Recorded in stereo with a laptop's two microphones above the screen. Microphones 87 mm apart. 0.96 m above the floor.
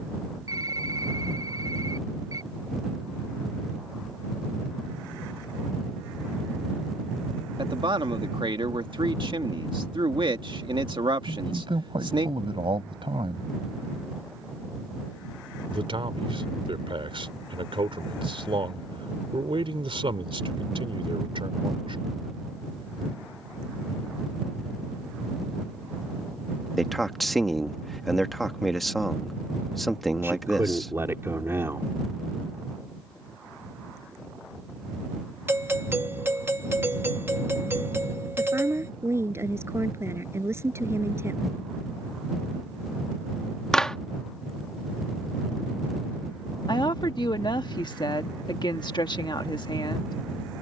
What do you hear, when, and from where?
0.5 s typing on a keyboard: 45° right (ahead or behind)
7.6 s a man speaking: 65° right (ahead or behind)
11.3 s a man speaking: 75° right (ahead or behind)
15.7 s a man speaking: 85° right
26.8 s a man speaking: centre (ahead or behind)
30.2 s a man speaking: 30° right (ahead or behind)
35.5 s a doorbell: 25° right (ahead or behind)
38.4 s a woman speaking: 30° right (ahead or behind)
43.7 s a clap: 5° left (ahead or behind)
46.7 s a woman speaking: 60° left (ahead or behind)